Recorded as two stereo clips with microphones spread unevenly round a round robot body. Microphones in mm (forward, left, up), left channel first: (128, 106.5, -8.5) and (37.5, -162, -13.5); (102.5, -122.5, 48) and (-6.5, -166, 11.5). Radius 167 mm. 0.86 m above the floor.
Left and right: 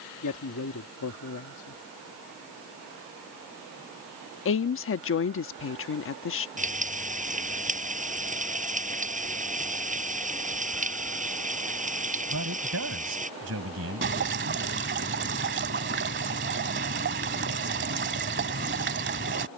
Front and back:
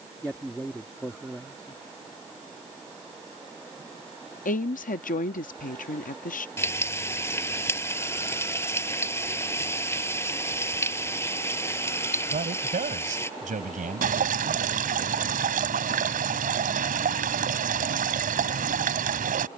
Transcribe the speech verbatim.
yet he waited for her answer. Ames had joined his patron at the sh- But it does, Joe began.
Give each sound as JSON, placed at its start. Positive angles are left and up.
{"t": 0.2, "sound": "a man speaking", "azimuth_deg": 115}
{"t": 4.5, "sound": "a woman speaking", "azimuth_deg": 25}
{"t": 6.6, "sound": "frying", "azimuth_deg": -45}
{"t": 12.3, "sound": "a man speaking", "azimuth_deg": -160}
{"t": 14.0, "sound": "dripping", "azimuth_deg": -170}